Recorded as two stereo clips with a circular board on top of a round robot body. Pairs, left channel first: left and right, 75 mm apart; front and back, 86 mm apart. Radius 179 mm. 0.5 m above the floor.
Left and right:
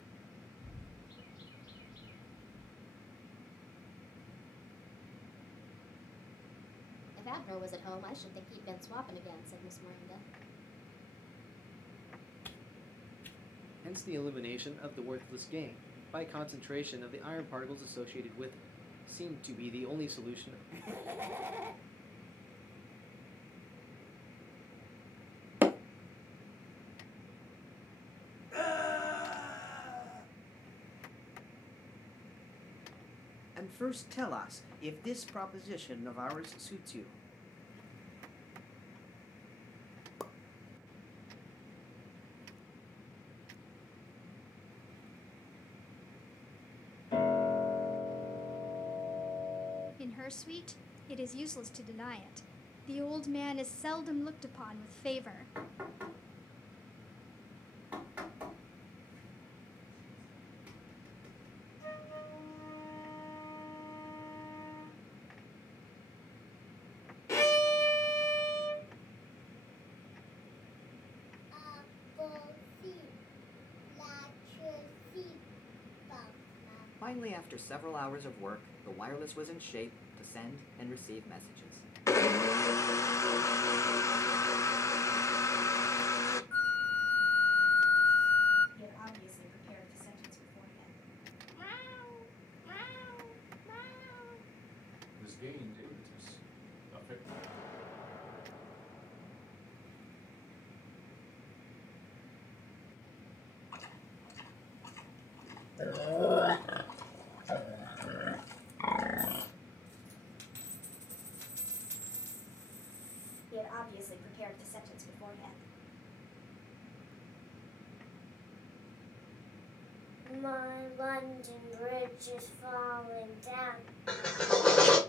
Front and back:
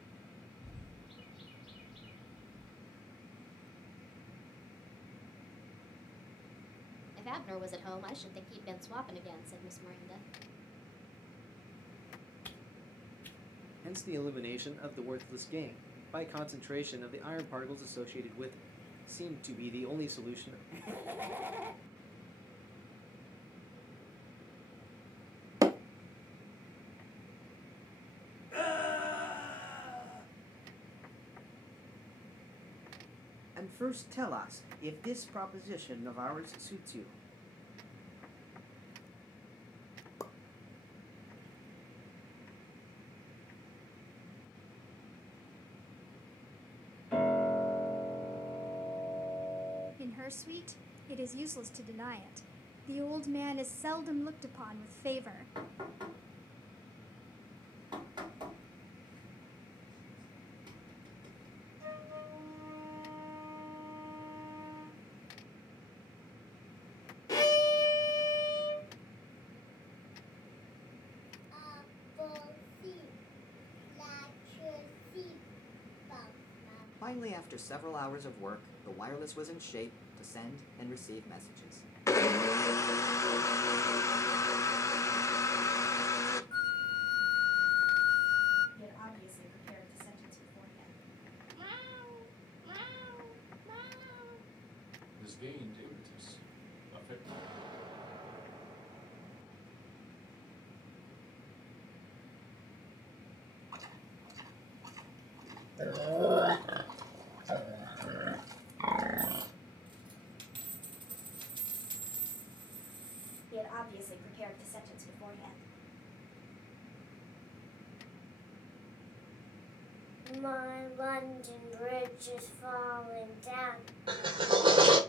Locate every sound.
0.6 s a bird: 90° left, 2.5 m
7.2 s a woman speaking: 95° left, 1.1 m
12.4 s a whoosh: 50° left, 1.0 m
13.8 s a man speaking: 140° right, 0.7 m
20.7 s laughter: 130° right, 0.9 m
25.6 s hammering: 145° right, 0.7 m
28.5 s a shout: 70° left, 3 m
33.6 s a man speaking: 175° left, 0.9 m
40.2 s a pop: straight ahead, 0.8 m
47.1 s a piano: 85° left, 1.9 m
50.0 s a woman speaking: 160° left, 0.7 m
55.5 s knocking: 160° right, 2 m
61.8 s a flute: 125° left, 1.7 m
67.3 s a violin: 40° left, 1.0 m
71.5 s singing: 55° left, 3 m
77.0 s a man speaking: 35° left, 0.8 m
82.1 s a blender: 50° left, 0.6 m
86.5 s a flute: 25° left, 0.8 m
88.8 s a woman speaking: 70° left, 3.5 m
91.5 s a cat meowing: 150° left, 0.8 m
95.2 s a man speaking: 155° right, 2.5 m
97.2 s an explosion: 145° left, 1.1 m
103.7 s chewing: 135° left, 0.7 m
109.2 s a dropped coin: 150° right, 1.3 m
113.5 s a woman speaking: 55° left, 2 m
120.2 s singing: 125° right, 1.8 m
124.1 s a drill: 165° left, 0.9 m